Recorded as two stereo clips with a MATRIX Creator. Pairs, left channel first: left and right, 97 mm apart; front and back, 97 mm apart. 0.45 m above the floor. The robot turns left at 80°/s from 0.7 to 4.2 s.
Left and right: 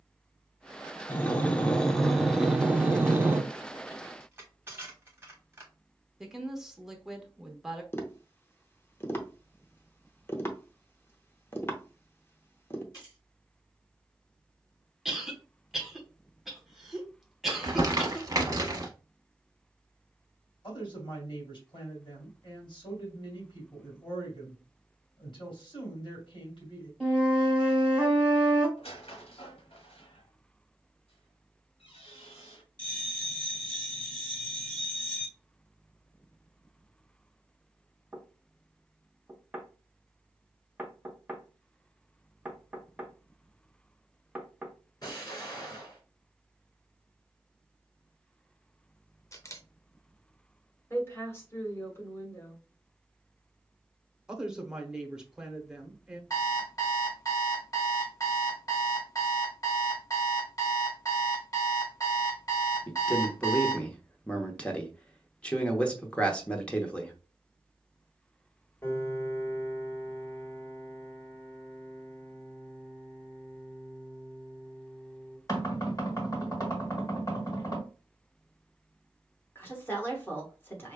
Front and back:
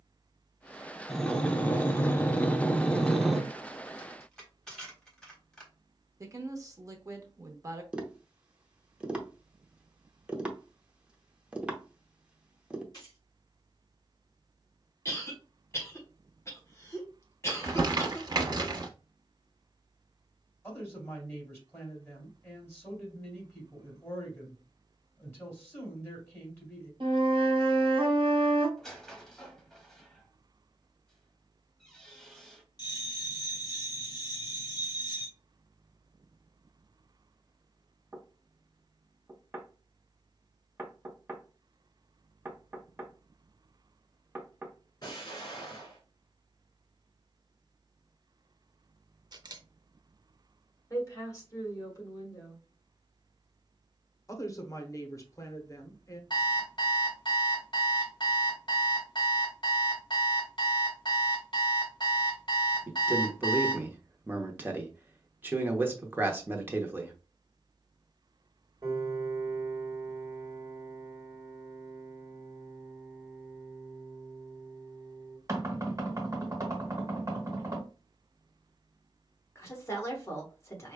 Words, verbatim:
Thicken this liquid with butter. Others of my neighbors planted them, and so did many people in Oregon, until soon there came to be a... They passed through the open window. Others of my neighbors planted them, and... You didn't believe me, murmured Teddy, chewing a wisp of grass meditatively. Got a cellar full, said Diana.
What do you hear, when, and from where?
1.1 s breathing: 85° left, 0.5 m; by 3.4 s 100° right, 0.5 m
4.2 s crushing: 75° right, 1.3 m
6.2 s a woman speaking: 170° right, 0.8 m
7.9 s tapping: 115° left, 0.7 m
12.9 s keys jangling: 45° left, 2.5 m
15.1 s a cough: 5° right, 1.3 m
17.5 s crumpling: 140° right, 0.7 m
20.6 s a woman speaking: 65° left, 2 m
27.0 s a flute: 170° right, 1.4 m
28.8 s a squeak: 85° left, 0.9 m
32.8 s a bell: 20° left, 1.3 m
38.1 s knocking: 145° right, 0.7 m
45.0 s an explosion: 45° left, 1.7 m
49.3 s a camera shutter: 140° left, 0.5 m
50.9 s a woman speaking: 40° left, 1.3 m
54.3 s a woman speaking: 15° right, 0.8 m
56.3 s an alarm clock: 35° left, 1.1 m
62.9 s a man speaking: 150° left, 0.7 m
68.8 s a piano: 155° left, 1.3 m
75.5 s knocking: 135° left, 1.2 m
79.5 s a woman speaking: 40° left, 1.2 m